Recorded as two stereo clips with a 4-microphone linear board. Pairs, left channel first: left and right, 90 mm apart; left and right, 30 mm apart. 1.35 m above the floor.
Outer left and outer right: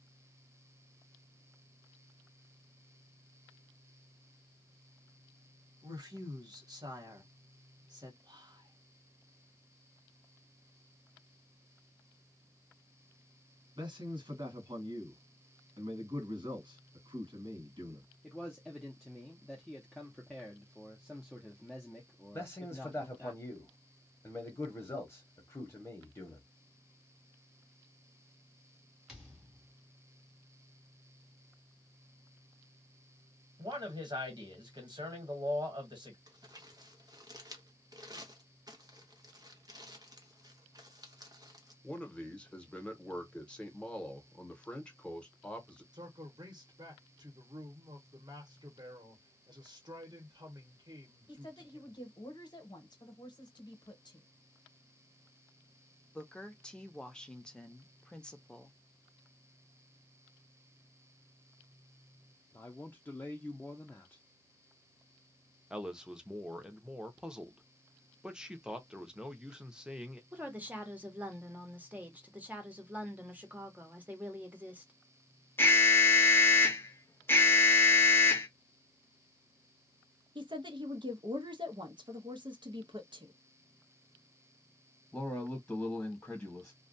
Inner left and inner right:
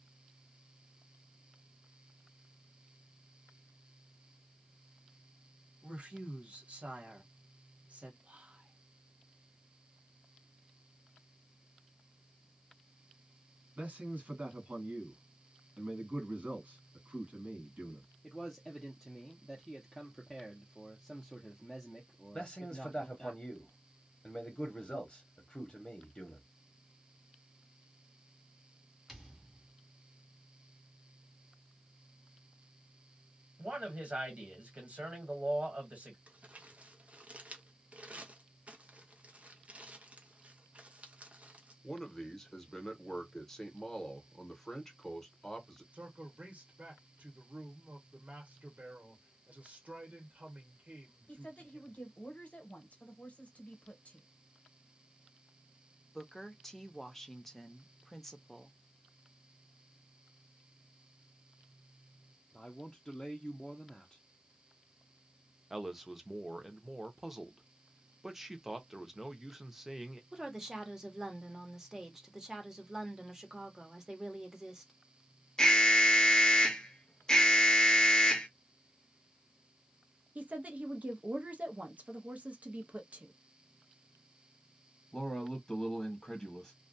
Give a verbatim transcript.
Refuse, sire, said I. Blessings for that upon you, and may the good results accrue to me, Duna. It was evident to me that he had come prepared for some sort of mesmic or... Blessings for that upon you, and may the good results accrue to me, Duna. One of his ideas concerning the law of the... One of these has been at work at Saint Malo on the French coast opposite. Zarko raced back to the room of the master barrel as a strident humming came. He said that he would give orders at once for the horses to be put to. Booker T. Washington, Principal. I won't delay you more than that. Alice was more and more puzzled, but she thought there was no use in saying it. What are the shadows of London on the stage to the shadows of London or Chicago as they really exist? He said that he would give orders at once for the horses to be put to. Laura looked a little incredulous.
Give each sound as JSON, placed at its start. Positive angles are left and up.
{"t": 5.8, "sound": "a woman speaking", "side_deg": -45, "distance_m": 1.1}
{"t": 8.2, "sound": "whispering", "side_deg": -50, "distance_m": 0.9}
{"t": 13.8, "sound": "a man speaking", "side_deg": -60, "distance_m": 1.5}
{"t": 18.2, "sound": "a man speaking", "side_deg": 0, "distance_m": 0.7}
{"t": 22.3, "sound": "a man speaking", "side_deg": 35, "distance_m": 0.8}
{"t": 29.1, "sound": "a thud", "side_deg": -5, "distance_m": 1.2}
{"t": 33.6, "sound": "a man speaking", "side_deg": -55, "distance_m": 1.4}
{"t": 36.3, "sound": "crumpling", "side_deg": -45, "distance_m": 0.7}
{"t": 41.8, "sound": "a man speaking", "side_deg": 10, "distance_m": 0.9}
{"t": 45.9, "sound": "a man speaking", "side_deg": -50, "distance_m": 1.0}
{"t": 51.3, "sound": "a woman speaking", "side_deg": 50, "distance_m": 0.9}
{"t": 56.1, "sound": "a woman speaking", "side_deg": 10, "distance_m": 0.6}
{"t": 62.5, "sound": "a man speaking", "side_deg": 20, "distance_m": 0.5}
{"t": 65.7, "sound": "a man speaking", "side_deg": -10, "distance_m": 0.6}
{"t": 70.3, "sound": "a woman speaking", "side_deg": -15, "distance_m": 0.9}
{"t": 75.6, "sound": "an alarm", "side_deg": 25, "distance_m": 0.6}
{"t": 80.3, "sound": "a woman speaking", "side_deg": -60, "distance_m": 0.7}
{"t": 85.1, "sound": "a man speaking", "side_deg": 10, "distance_m": 1.2}